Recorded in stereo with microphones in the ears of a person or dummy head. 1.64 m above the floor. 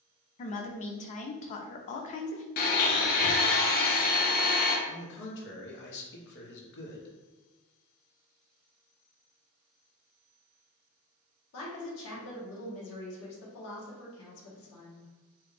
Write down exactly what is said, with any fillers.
Her mother, meantime, taught her all kinds of On the contrary, I speak for his good. Life is a chaplet of little miseries which the philosopher counts with a smile.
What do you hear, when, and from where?
0.4 s a woman speaking: 40° left (ahead or behind), 0.5 m
2.6 s a blender: 50° left (ahead or behind), 0.7 m
4.9 s a man speaking: 65° left (ahead or behind), 1.1 m
11.5 s a woman speaking: 80° left, 1.3 m